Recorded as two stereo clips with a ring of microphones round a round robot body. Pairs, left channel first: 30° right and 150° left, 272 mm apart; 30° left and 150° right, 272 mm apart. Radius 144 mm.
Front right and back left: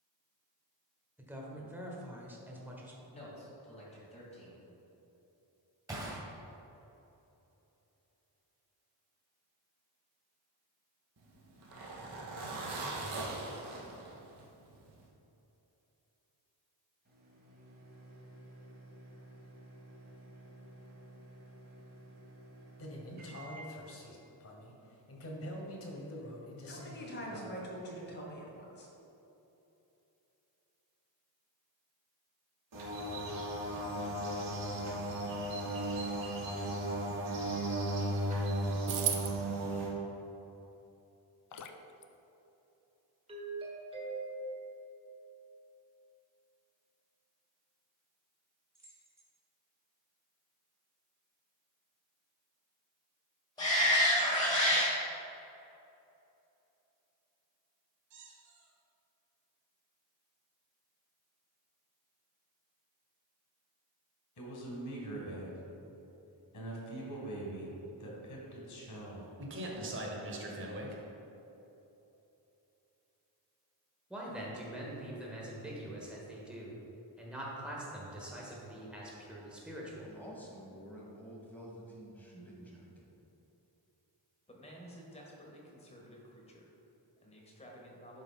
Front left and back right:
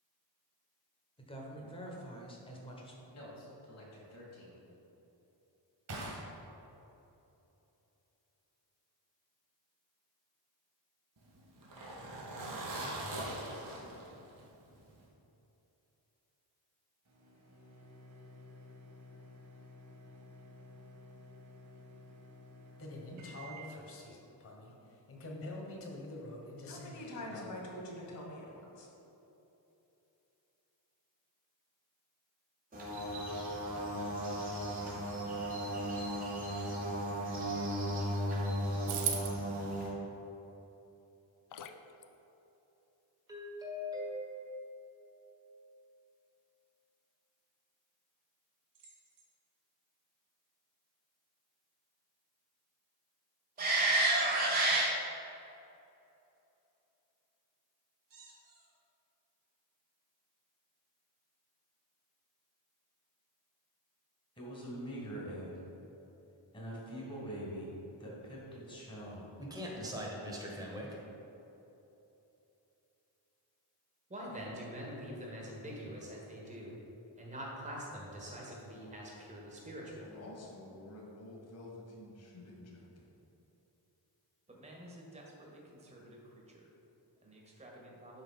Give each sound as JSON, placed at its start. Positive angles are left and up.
{"t": 1.2, "sound": "a woman speaking", "azimuth_deg": 75, "distance_m": 1.3}
{"t": 3.1, "sound": "a man speaking", "azimuth_deg": 35, "distance_m": 2.5}
{"t": 5.9, "sound": "a gunshot", "azimuth_deg": -135, "distance_m": 2.5}
{"t": 11.2, "sound": "a zipper", "azimuth_deg": -170, "distance_m": 2.0}
{"t": 17.1, "sound": "a microwave", "azimuth_deg": -160, "distance_m": 1.9}
{"t": 22.8, "sound": "a man speaking", "azimuth_deg": 0, "distance_m": 1.6}
{"t": 26.7, "sound": "a woman speaking", "azimuth_deg": 20, "distance_m": 1.9}
{"t": 32.7, "sound": "a bird", "azimuth_deg": 150, "distance_m": 3.0}
{"t": 38.9, "sound": "a dropped coin", "azimuth_deg": -170, "distance_m": 0.8}
{"t": 41.5, "sound": "dripping", "azimuth_deg": 5, "distance_m": 0.5}
{"t": 43.3, "sound": "a doorbell", "azimuth_deg": 165, "distance_m": 1.6}
{"t": 48.8, "sound": "keys jangling", "azimuth_deg": -130, "distance_m": 1.8}
{"t": 53.6, "sound": "a shout", "azimuth_deg": -100, "distance_m": 1.3}
{"t": 58.1, "sound": "a squeak", "azimuth_deg": 170, "distance_m": 2.0}
{"t": 64.4, "sound": "a man speaking", "azimuth_deg": -40, "distance_m": 2.5}
{"t": 69.4, "sound": "a man speaking", "azimuth_deg": 140, "distance_m": 1.5}
{"t": 74.1, "sound": "a man speaking", "azimuth_deg": -125, "distance_m": 1.6}
{"t": 80.0, "sound": "a man speaking", "azimuth_deg": 55, "distance_m": 1.8}
{"t": 84.5, "sound": "a man speaking", "azimuth_deg": -90, "distance_m": 1.3}